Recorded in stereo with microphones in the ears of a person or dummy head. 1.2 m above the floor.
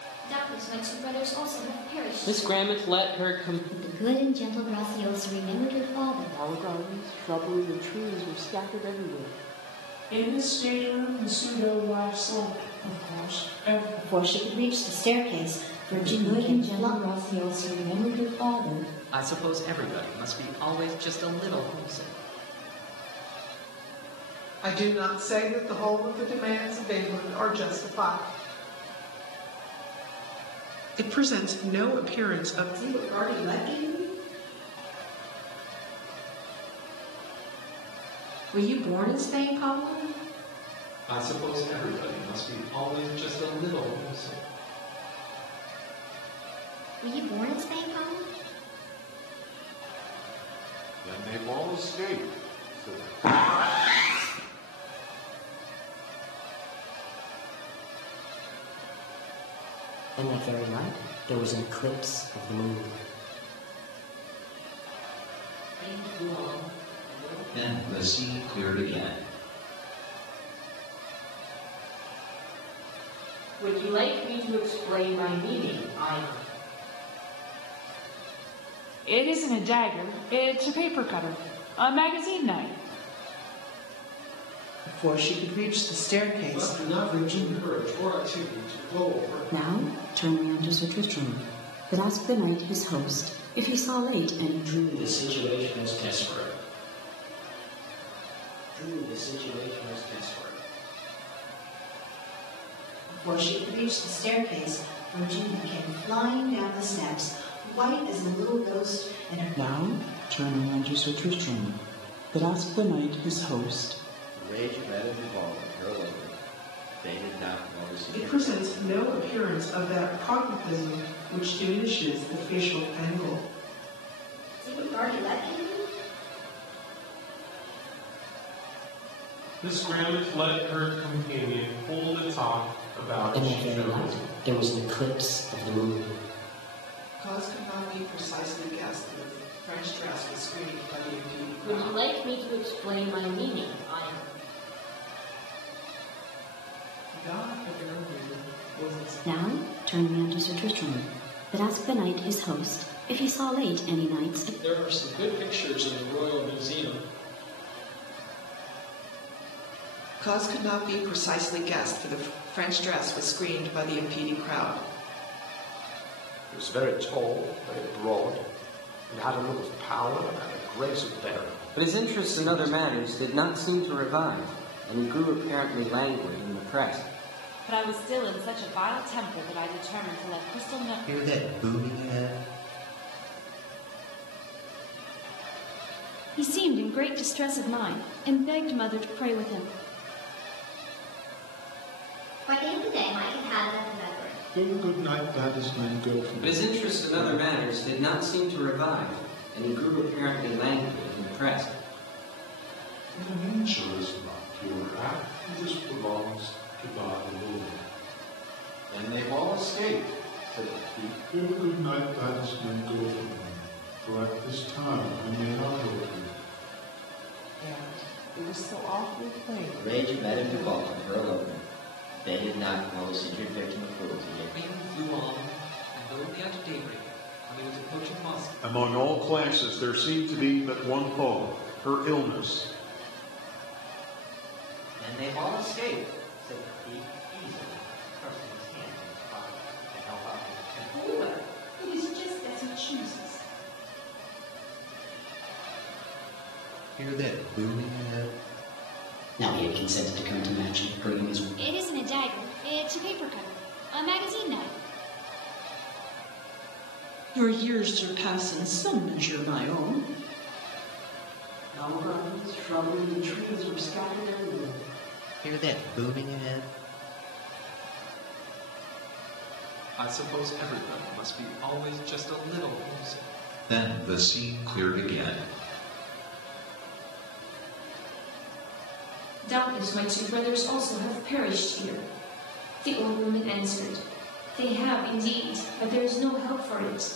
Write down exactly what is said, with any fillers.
Miss Grammont let her come. The good and gentle Graciosa remembered her father. Our gardens, shrubbery, and trees were scattered everywhere. In the stateroom, the pseudo-wife slept, of course. Before she could reach the staircase, Virginia and gentle Graciosa remembered her father. I suppose everybody must be always just a little homesick. I do not say that the whole of the demands of England are justified. It presents no appearance of... See what party left you? Were you born in Spain, Pablo? I suppose everybody must be always just a little homesick. Were you born in Spain, Pablo? Then they've all escaped. So and that very night, there was an eclipse of the moon. Then the sea cleared again. Would you like me to explain my meaning, Ivor? It isn't a dagger, it's a paper cutter. A magazine knife. Before she could reach the staircase, Virginia heard Torah two to go over. Now, turn around to Sir Tristram, but ask the knight, his host, if he saw late any dream. The situation is desperate. Drew, the situation is desperate. Before she could reach the staircase, Virginia came flying down the steps, white as a little ghost, and her... Now, turn around to Sir Tristram, but ask the knight, his host. The rage of Madame Duval and her lover, they did not notice it. It presents no appearance of that pragmatism which diminishes the facial angle. See what party left you? Miss Grammont let her companion hold a talk about... In that very night, there was an eclipse of the moon. Cause could not be precisely guessed, but the French dress was screened by the acute. Would you like me to explain my meaning, Ivor? Now, turn around to Sir Tristram, but ask the knight, his host, if he saw late any knights. There are some good pictures in the Royal Museum. Cause could not be precisely guessed, for the French dress was screened by the impeding crowd. It was very tall, very broad, and had a look of power and a grace of bearing. But his interest in other matters did not seem to revive, and he grew apparently languid in the press. But I was still in such a vile temper that I determined to let Crystal know. Hear that booming head? He seemed in great distress of mind, and begged Mother to pray with him. By the end of the day, Mike had had enough of Edward. Then good night bade his man go from. But his interest in other matters did not seem to revive, and he grew apparently languid and depressed. The nature is not pure act, it just belongs to God alone. And they've all escaped, said the thief. Then good night bade his man go from him, for at this time I may not go to him. And it was so awfully plain. The rage of Madame Duval and her lover. They did not know this injured victim of cruelty. The wind flew on, and though the after daybreak, when he was approaching Moscow. Among all classes, there seemed to be but one cause, her illness. And they've all escaped, said the thief, easily, thrusting his hand in his pocket to help out his temper. Well, it is just as he chooses. Hear that booming head? Now he had consented to come to Matcham, bringing his... It isn't a dagger, it's a paper cutter, a magazine knife. Your years surpass in some measure my own. Our gardens, shrubbery, and trees were scattered everywhere. Hear that booming ahead? I suppose everybody must be always just a little homesick. Then the sea cleared again. Doubtless my two brothers also have perished here. The old woman answered, They have indeed, but there is no help for it.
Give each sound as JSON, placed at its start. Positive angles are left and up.
{"t": 0.2, "sound": "a woman speaking", "side_deg": 55, "distance_m": 3.0}
{"t": 2.3, "sound": "a man speaking", "side_deg": 20, "distance_m": 0.7}
{"t": 3.7, "sound": "a woman speaking", "side_deg": 45, "distance_m": 1.2}
{"t": 6.3, "sound": "a woman speaking", "side_deg": -15, "distance_m": 0.6}
{"t": 10.1, "sound": "a woman speaking", "side_deg": 70, "distance_m": 2.0}
{"t": 14.0, "sound": "a woman speaking", "side_deg": -25, "distance_m": 0.7}
{"t": 15.9, "sound": "a woman speaking", "side_deg": 20, "distance_m": 1.4}
{"t": 19.1, "sound": "a man speaking", "side_deg": -60, "distance_m": 0.7}
{"t": 24.6, "sound": "a woman speaking", "side_deg": 0, "distance_m": 1.5}
{"t": 31.0, "sound": "a woman speaking", "side_deg": -55, "distance_m": 0.6}
{"t": 32.8, "sound": "a woman speaking", "side_deg": -55, "distance_m": 2.5}
{"t": 38.5, "sound": "a woman speaking", "side_deg": -65, "distance_m": 1.1}
{"t": 41.1, "sound": "a man speaking", "side_deg": 45, "distance_m": 2.5}
{"t": 47.0, "sound": "a woman speaking", "side_deg": -55, "distance_m": 0.8}
{"t": 51.0, "sound": "a man speaking", "side_deg": 0, "distance_m": 0.8}
{"t": 53.2, "sound": "a zipper", "side_deg": 30, "distance_m": 0.6}
{"t": 60.2, "sound": "a man speaking", "side_deg": 65, "distance_m": 0.7}
{"t": 65.8, "sound": "a man speaking", "side_deg": 50, "distance_m": 3.0}
{"t": 67.5, "sound": "a man speaking", "side_deg": 50, "distance_m": 3.5}
{"t": 73.6, "sound": "a man speaking", "side_deg": -45, "distance_m": 2.0}
{"t": 79.1, "sound": "a woman speaking", "side_deg": 25, "distance_m": 0.6}
{"t": 84.9, "sound": "a woman speaking", "side_deg": 50, "distance_m": 1.0}
{"t": 86.5, "sound": "a man speaking", "side_deg": 55, "distance_m": 3.5}
{"t": 89.5, "sound": "a woman speaking", "side_deg": -15, "distance_m": 0.6}
{"t": 94.7, "sound": "a man speaking", "side_deg": 70, "distance_m": 2.5}
{"t": 98.7, "sound": "a man speaking", "side_deg": 20, "distance_m": 1.9}
{"t": 103.1, "sound": "a woman speaking", "side_deg": 85, "distance_m": 3.0}
{"t": 109.6, "sound": "a woman speaking", "side_deg": -25, "distance_m": 0.6}
{"t": 114.4, "sound": "a man speaking", "side_deg": -35, "distance_m": 0.8}
{"t": 118.1, "sound": "a woman speaking", "side_deg": 75, "distance_m": 2.5}
{"t": 124.6, "sound": "a woman speaking", "side_deg": 55, "distance_m": 4.0}
{"t": 129.6, "sound": "a man speaking", "side_deg": -10, "distance_m": 1.7}
{"t": 133.3, "sound": "a man speaking", "side_deg": -30, "distance_m": 1.2}
{"t": 137.2, "sound": "a woman speaking", "side_deg": 30, "distance_m": 2.5}
{"t": 141.6, "sound": "a man speaking", "side_deg": -20, "distance_m": 1.5}
{"t": 147.1, "sound": "a woman speaking", "side_deg": 40, "distance_m": 1.1}
{"t": 149.2, "sound": "a woman speaking", "side_deg": -5, "distance_m": 0.6}
{"t": 154.6, "sound": "a man speaking", "side_deg": 55, "distance_m": 1.5}
{"t": 160.2, "sound": "a woman speaking", "side_deg": 50, "distance_m": 1.3}
{"t": 166.5, "sound": "a man speaking", "side_deg": 5, "distance_m": 0.9}
{"t": 171.8, "sound": "a man speaking", "side_deg": -20, "distance_m": 0.6}
{"t": 177.7, "sound": "a woman speaking", "side_deg": 25, "distance_m": 0.8}
{"t": 181.1, "sound": "a man speaking", "side_deg": -70, "distance_m": 0.7}
{"t": 186.4, "sound": "a woman speaking", "side_deg": 30, "distance_m": 0.6}
{"t": 192.5, "sound": "a woman speaking", "side_deg": -55, "distance_m": 1.7}
{"t": 194.6, "sound": "a man speaking", "side_deg": -60, "distance_m": 0.9}
{"t": 196.4, "sound": "a man speaking", "side_deg": 70, "distance_m": 1.8}
{"t": 203.1, "sound": "a man speaking", "side_deg": 50, "distance_m": 3.0}
{"t": 208.9, "sound": "a man speaking", "side_deg": -25, "distance_m": 1.4}
{"t": 211.3, "sound": "a man speaking", "side_deg": -75, "distance_m": 2.5}
{"t": 217.6, "sound": "a woman speaking", "side_deg": 25, "distance_m": 0.8}
{"t": 219.7, "sound": "a man speaking", "side_deg": 25, "distance_m": 1.4}
{"t": 224.5, "sound": "a man speaking", "side_deg": 55, "distance_m": 1.5}
{"t": 228.6, "sound": "a man speaking", "side_deg": 10, "distance_m": 1.0}
{"t": 235.0, "sound": "a man speaking", "side_deg": 0, "distance_m": 1.7}
{"t": 240.9, "sound": "a woman speaking", "side_deg": 70, "distance_m": 1.7}
{"t": 247.0, "sound": "a man speaking", "side_deg": -50, "distance_m": 0.6}
{"t": 249.4, "sound": "a man speaking", "side_deg": 50, "distance_m": 1.7}
{"t": 251.6, "sound": "a woman speaking", "side_deg": -25, "distance_m": 0.6}
{"t": 257.4, "sound": "a woman speaking", "side_deg": -45, "distance_m": 0.9}
{"t": 261.7, "sound": "a woman speaking", "side_deg": -80, "distance_m": 2.0}
{"t": 265.4, "sound": "a man speaking", "side_deg": 50, "distance_m": 0.6}
{"t": 270.0, "sound": "a man speaking", "side_deg": -80, "distance_m": 1.0}
{"t": 273.7, "sound": "a man speaking", "side_deg": -75, "distance_m": 1.1}
{"t": 279.4, "sound": "a woman speaking", "side_deg": 50, "distance_m": 2.0}